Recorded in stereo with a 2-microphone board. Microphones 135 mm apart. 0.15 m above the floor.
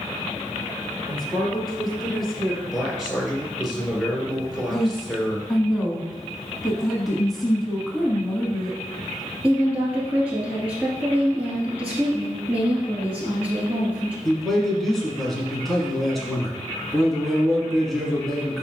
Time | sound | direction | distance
1.1 | a man speaking | centre (ahead or behind) | 2 m
2.6 | a man speaking | 5° right (ahead or behind) | 2.5 m
4.7 | a woman speaking | centre (ahead or behind) | 1.0 m
9.4 | a woman speaking | 10° right (ahead or behind) | 2.5 m
14.2 | a man speaking | centre (ahead or behind) | 1.4 m